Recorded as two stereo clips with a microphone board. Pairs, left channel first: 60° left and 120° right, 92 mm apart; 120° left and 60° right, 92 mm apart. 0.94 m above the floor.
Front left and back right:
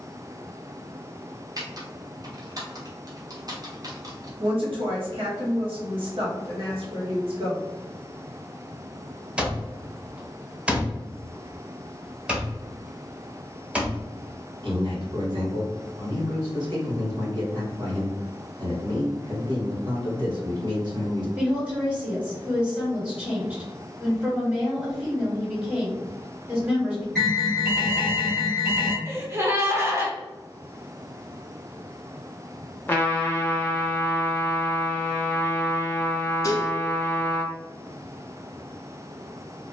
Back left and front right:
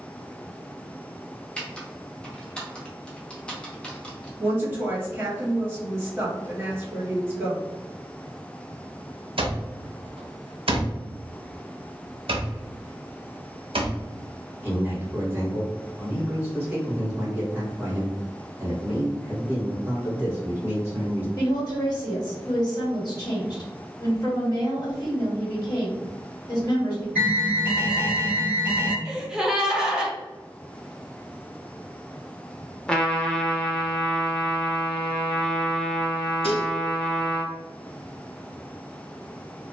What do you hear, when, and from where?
1.6 s typing on a keyboard: 160° right, 0.8 m
4.4 s a woman speaking: 125° right, 1.4 m
9.4 s an alarm clock: 45° right, 0.6 m
14.6 s a man speaking: 125° right, 1.4 m
21.4 s a woman speaking: 165° left, 1.6 m
27.1 s an alarm: 40° right, 1.4 m
29.1 s a gasp: 135° right, 0.6 m
32.9 s a trumpet: 60° left, 0.6 m
36.4 s dishes clattering: 110° left, 0.6 m